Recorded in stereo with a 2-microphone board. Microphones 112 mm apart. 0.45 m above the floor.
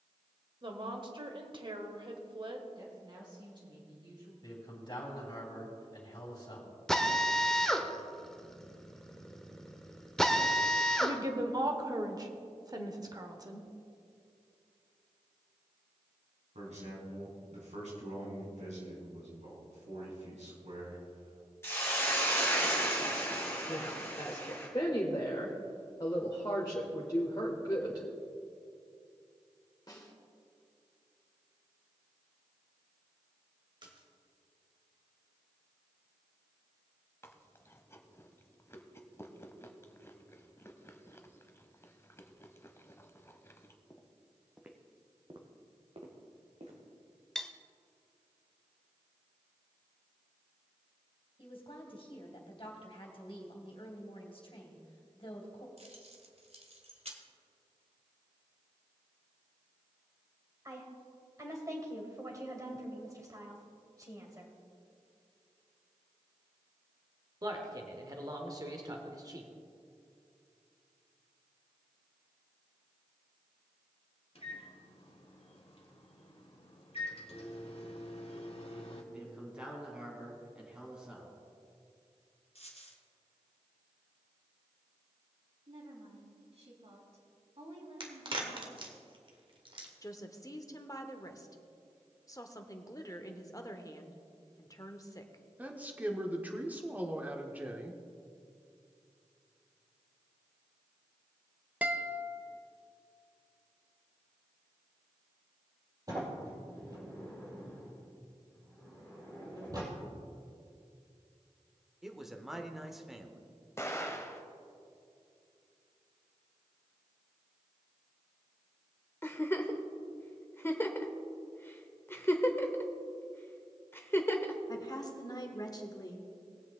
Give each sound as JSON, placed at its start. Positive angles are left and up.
{"t": 0.6, "sound": "a woman speaking", "side_deg": -45, "distance_m": 1.5}
{"t": 2.8, "sound": "a woman speaking", "side_deg": -40, "distance_m": 4.0}
{"t": 4.4, "sound": "a man speaking", "side_deg": 40, "distance_m": 2.5}
{"t": 6.9, "sound": "a drill", "side_deg": 5, "distance_m": 0.9}
{"t": 11.0, "sound": "a woman speaking", "side_deg": -35, "distance_m": 1.2}
{"t": 16.6, "sound": "a man speaking", "side_deg": -70, "distance_m": 4.0}
{"t": 21.6, "sound": "a hiss", "side_deg": 20, "distance_m": 3.0}
{"t": 23.7, "sound": "a woman speaking", "side_deg": 35, "distance_m": 1.2}
{"t": 29.9, "sound": "a snare drum", "side_deg": 30, "distance_m": 1.8}
{"t": 33.8, "sound": "a splash", "side_deg": -40, "distance_m": 2.0}
{"t": 37.2, "sound": "chewing", "side_deg": 20, "distance_m": 0.8}
{"t": 43.9, "sound": "footsteps", "side_deg": 15, "distance_m": 1.7}
{"t": 47.4, "sound": "cutlery clinking", "side_deg": 5, "distance_m": 0.7}
{"t": 51.4, "sound": "a woman speaking", "side_deg": 45, "distance_m": 2.5}
{"t": 55.8, "sound": "keys jangling", "side_deg": -55, "distance_m": 1.2}
{"t": 60.6, "sound": "a woman speaking", "side_deg": -30, "distance_m": 2.5}
{"t": 67.4, "sound": "a man speaking", "side_deg": -30, "distance_m": 1.1}
{"t": 74.3, "sound": "a microwave", "side_deg": 55, "distance_m": 1.4}
{"t": 79.1, "sound": "a man speaking", "side_deg": -10, "distance_m": 3.5}
{"t": 82.5, "sound": "a dropped coin", "side_deg": 55, "distance_m": 1.7}
{"t": 85.7, "sound": "a woman speaking", "side_deg": -60, "distance_m": 3.5}
{"t": 88.0, "sound": "a crack", "side_deg": -45, "distance_m": 1.6}
{"t": 90.0, "sound": "a woman speaking", "side_deg": 30, "distance_m": 0.9}
{"t": 95.6, "sound": "a man speaking", "side_deg": -15, "distance_m": 0.9}
{"t": 101.8, "sound": "a guitar", "side_deg": -10, "distance_m": 0.7}
{"t": 106.1, "sound": "a sliding door", "side_deg": -30, "distance_m": 3.0}
{"t": 112.0, "sound": "a man speaking", "side_deg": -5, "distance_m": 1.0}
{"t": 113.8, "sound": "an explosion", "side_deg": 25, "distance_m": 1.0}
{"t": 119.2, "sound": "a giggle", "side_deg": 20, "distance_m": 0.8}
{"t": 124.7, "sound": "a woman speaking", "side_deg": 35, "distance_m": 1.3}